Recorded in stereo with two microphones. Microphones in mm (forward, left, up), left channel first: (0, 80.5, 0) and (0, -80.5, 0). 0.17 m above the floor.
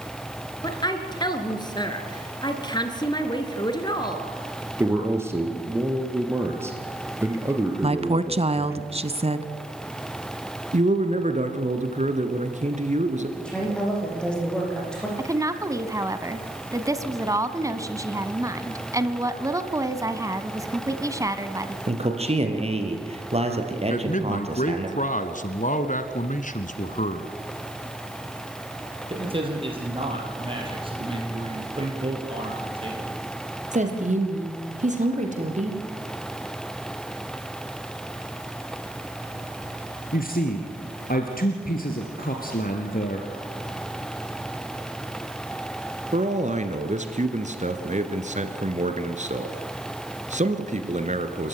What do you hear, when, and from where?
0.6 s a woman speaking: 25° left (ahead or behind), 3 m
4.8 s a man speaking: 15° right (ahead or behind), 3.5 m
7.8 s a woman speaking: 40° right (ahead or behind), 1.2 m
10.7 s a man speaking: 45° right (ahead or behind), 2.5 m
13.4 s a woman speaking: 5° left (ahead or behind), 9.5 m
15.2 s a woman speaking: 20° right (ahead or behind), 1.4 m
21.9 s a man speaking: 40° right (ahead or behind), 4 m
23.9 s a man speaking: 50° left (ahead or behind), 1.7 m
29.1 s a man speaking: 30° right (ahead or behind), 4.5 m
33.7 s a woman speaking: 45° right (ahead or behind), 4.5 m
40.1 s a man speaking: 60° left (ahead or behind), 2.5 m
46.1 s a man speaking: 45° right (ahead or behind), 2.5 m